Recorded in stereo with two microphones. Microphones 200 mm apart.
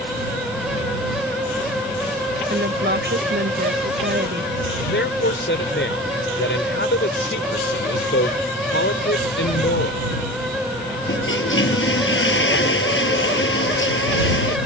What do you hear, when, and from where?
2.5 s a woman speaking: 65° right (ahead or behind)
4.8 s a man speaking: 75° left (ahead or behind)
11.1 s a toilet flushing: 85° left